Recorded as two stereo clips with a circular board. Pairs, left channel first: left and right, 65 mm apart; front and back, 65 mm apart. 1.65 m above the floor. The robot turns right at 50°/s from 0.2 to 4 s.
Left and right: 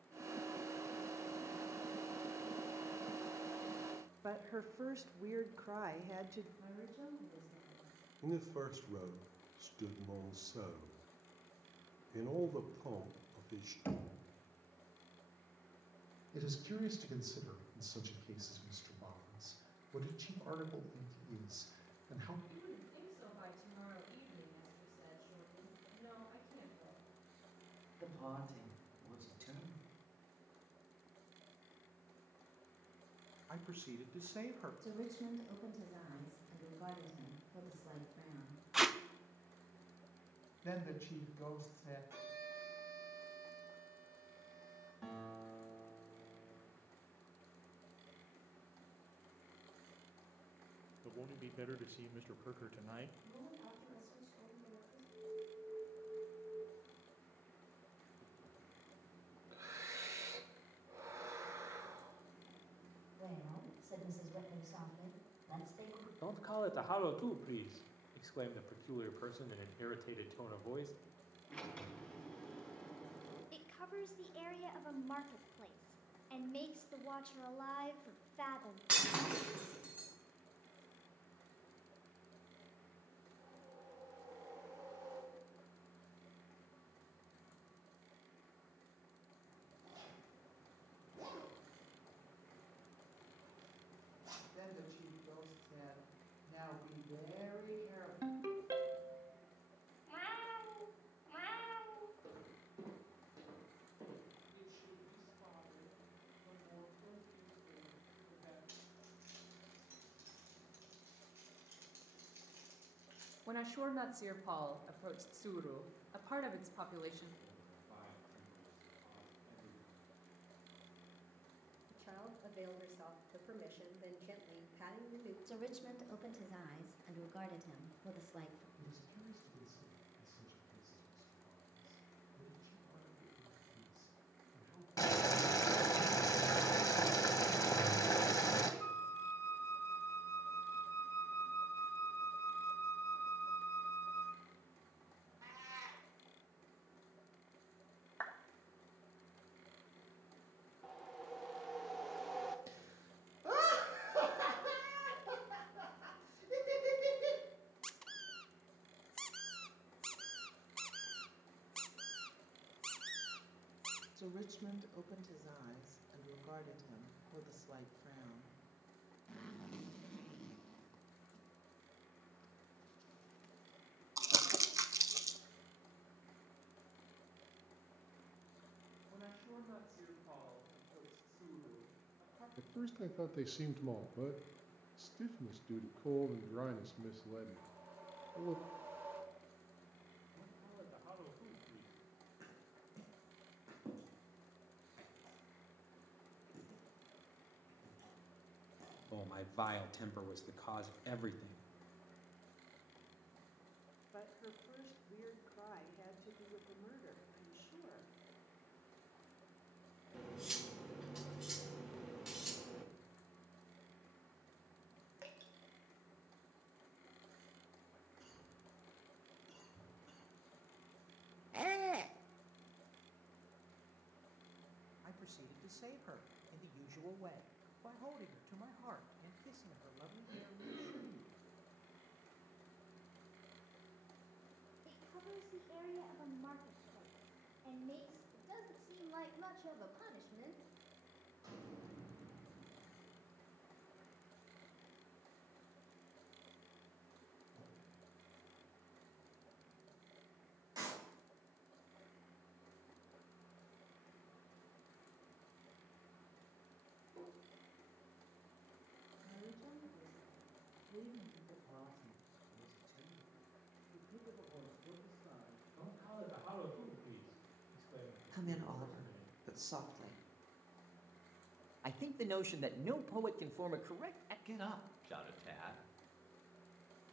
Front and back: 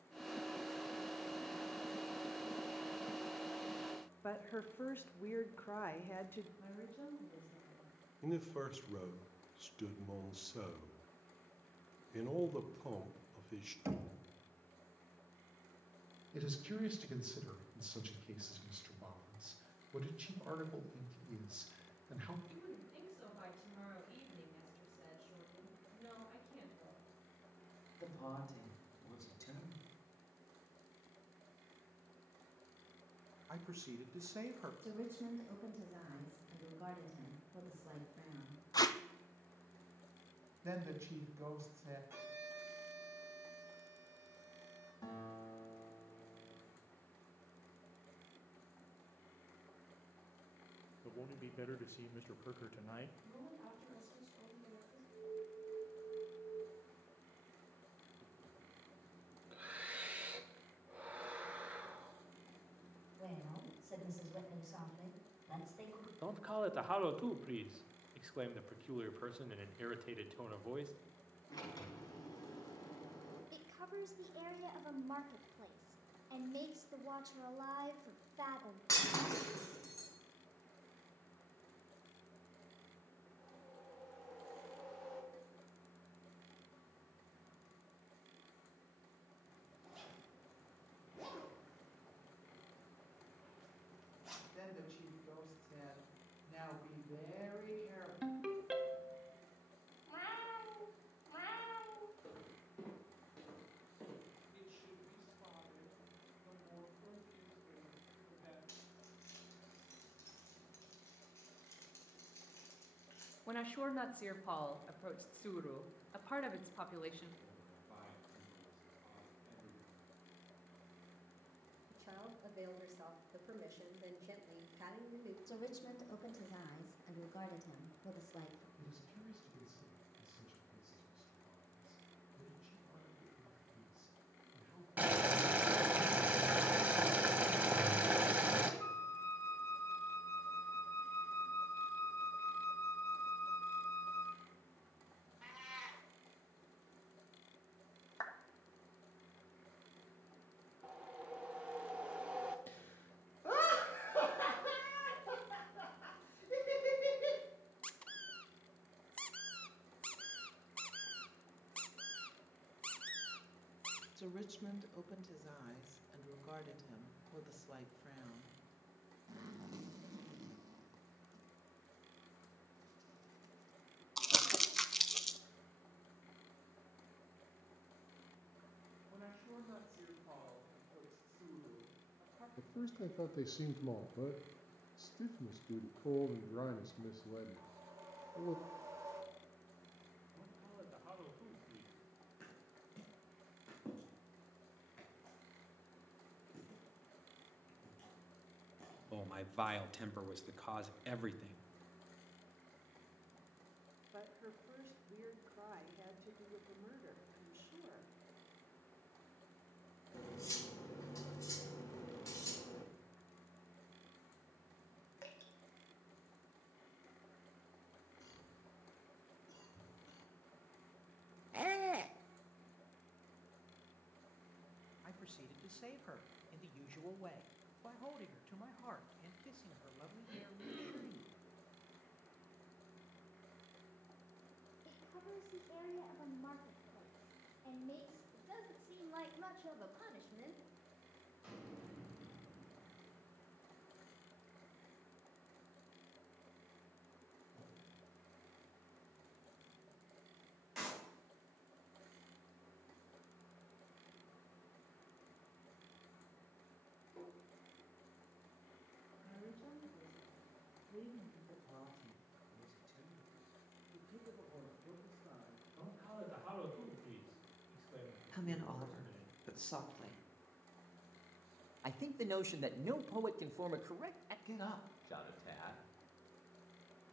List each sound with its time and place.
4.2 s a woman speaking: 55° right, 0.9 m
6.6 s a woman speaking: 65° right, 2.5 m
8.2 s a man speaking: 90° right, 1.1 m
13.8 s knocking: 145° left, 1.5 m
16.3 s a man speaking: 105° right, 2 m
22.4 s a woman speaking: 105° right, 8 m
28.0 s a woman speaking: 30° right, 4 m
33.5 s a man speaking: 145° right, 1.5 m
34.8 s a woman speaking: 120° right, 2 m
38.7 s tape being pulled: 5° right, 0.6 m
40.6 s a woman speaking: 140° left, 2 m
42.1 s a violin: 135° right, 3 m
45.0 s a guitar: straight ahead, 2.5 m
51.0 s a man speaking: 40° right, 1.1 m
53.2 s a woman speaking: 95° right, 6.5 m
55.1 s an alarm: 50° right, 4 m
58.2 s breathing: 115° right, 1.1 m
63.2 s a woman speaking: 90° right, 8 m
66.2 s a man speaking: 110° left, 1.1 m
71.5 s a sliding door: 10° left, 4 m
73.5 s a woman speaking: 160° left, 1.3 m
78.9 s breaking glass: 25° right, 4 m
83.4 s a whoosh: 80° right, 6.5 m
89.4 s a zipper: 95° right, 3.5 m
94.5 s a woman speaking: 75° right, 5.5 m
98.2 s a ringtone: 100° right, 1.6 m
100.1 s a cat meowing: 20° left, 2.5 m
102.2 s footsteps: 70° right, 5 m; by 104.2 s 80° right, 5.5 m
104.5 s a woman speaking: 110° right, 5 m
108.7 s keys jangling: 40° right, 2.5 m
113.5 s a woman speaking: 65° right, 1.3 m
117.4 s a man speaking: 105° right, 3.5 m
121.9 s a woman speaking: 145° right, 2.5 m
125.5 s a woman speaking: 10° right, 1.9 m
128.8 s a man speaking: 100° right, 8.5 m
135.0 s boiling: 120° left, 1.6 m
138.8 s a flute: 45° left, 0.6 m
145.4 s a cat meowing: 100° right, 2 m
148.2 s a clap: 25° left, 1.2 m
150.8 s a whoosh: 175° right, 1.2 m
152.7 s laughter: 50° right, 2.5 m
157.8 s a squeak: 25° left, 0.6 m
164.2 s a woman speaking: 90° right, 1.4 m
169.3 s a zipper: 165° left, 1.3 m
174.2 s crumpling: 85° right, 0.8 m
179.1 s a woman speaking: 130° right, 2.5 m
182.6 s a man speaking: straight ahead, 0.7 m
187.6 s a whoosh: 145° right, 1.5 m
190.3 s a man speaking: 105° right, 2.5 m
192.4 s a thud: 75° right, 5 m
199.1 s a man speaking: 100° left, 1.0 m
204.1 s a woman speaking: 140° left, 1.7 m
210.1 s cutlery clinking: 10° right, 1.7 m
215.2 s dripping: 40° right, 2.5 m
218.2 s a cough: 5° right, 3.5 m
221.5 s a squeak: 135° right, 0.5 m
225.0 s a man speaking: 70° right, 1.1 m
230.2 s throat clearing: 100° right, 7.5 m
234.8 s a woman speaking: 40° right, 1.4 m
238.3 s a woman speaking: 115° right, 1.8 m
241.4 s an explosion: 105° right, 5.5 m
247.5 s a whoosh: 80° right, 8 m
250.8 s a clap: 95° right, 8 m
257.2 s tapping: 75° right, 4.5 m
259.2 s a woman speaking: 70° right, 2 m
261.5 s a woman speaking: 90° right, 8.5 m
263.9 s a man speaking: 120° right, 2 m
265.8 s a man speaking: 100° right, 5 m
268.3 s a woman speaking: 70° right, 1.7 m
271.8 s a man speaking: 140° right, 0.8 m
274.4 s a man speaking: 10° right, 1.9 m